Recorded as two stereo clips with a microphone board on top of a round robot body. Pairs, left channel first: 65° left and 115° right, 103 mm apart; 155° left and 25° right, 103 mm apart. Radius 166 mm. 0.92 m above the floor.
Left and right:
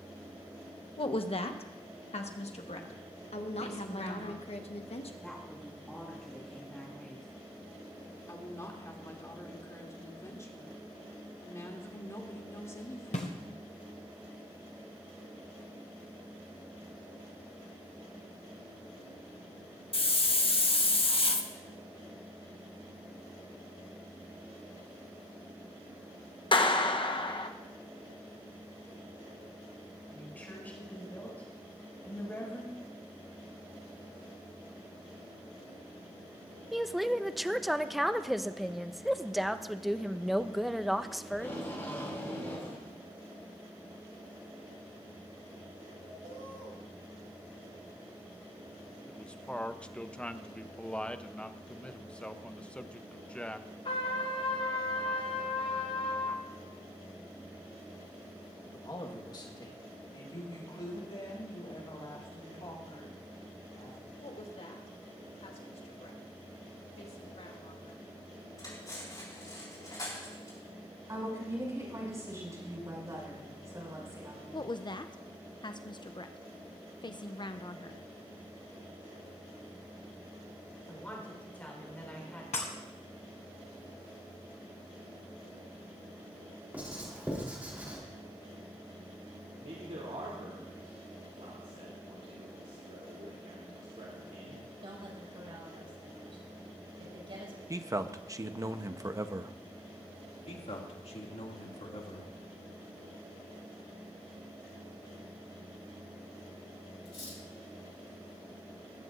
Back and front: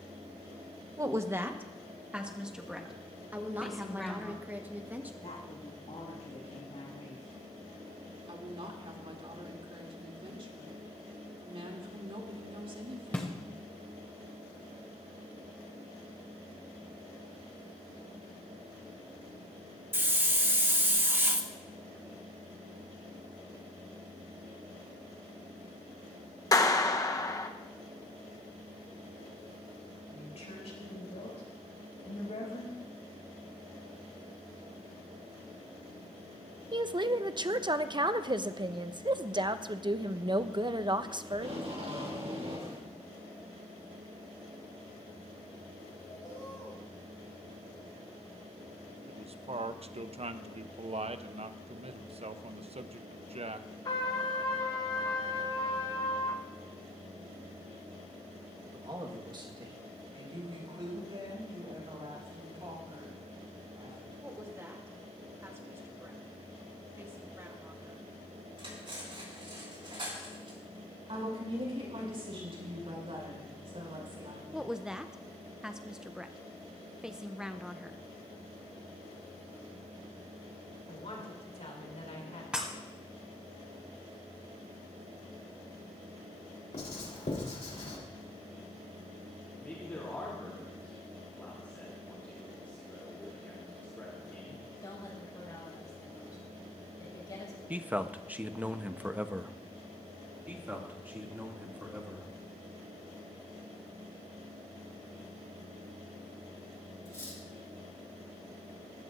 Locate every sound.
1.0 s a woman speaking: 35° left, 1.3 m; by 4.3 s 70° left, 3 m
3.3 s a woman speaking: 50° left, 1.5 m
5.2 s a woman speaking: 150° left, 2 m
8.3 s a woman speaking: 5° left, 3 m
13.1 s a snare drum: 80° left, 0.9 m
19.9 s a hiss: 45° left, 1.6 m
26.5 s a clap: 105° left, 1.3 m
30.1 s a woman speaking: 140° left, 6 m
36.7 s a woman speaking: 25° right, 0.9 m
41.3 s tape being pulled: straight ahead, 8 m
46.1 s a bird: 150° right, 6 m
49.1 s a man speaking: 10° right, 0.8 m
53.9 s a trumpet: 105° left, 1.5 m
58.7 s a man speaking: 20° left, 1.6 m
60.1 s a woman speaking: 30° left, 7.5 m
64.2 s a woman speaking: 45° left, 3 m
68.6 s cutlery clinking: 10° left, 5.5 m
71.1 s a woman speaking: 50° right, 6.5 m
74.5 s a woman speaking: 60° left, 0.8 m
80.9 s a woman speaking: 145° left, 4.5 m
82.5 s breaking glass: 60° left, 1.7 m
86.7 s writing: 175° left, 4 m
89.6 s a man speaking: 130° right, 3 m
94.8 s a woman speaking: 150° right, 5.5 m
97.7 s a man speaking: 85° right, 1.0 m
100.5 s a man speaking: 50° left, 2.5 m
107.0 s cutlery clinking: 95° left, 3.5 m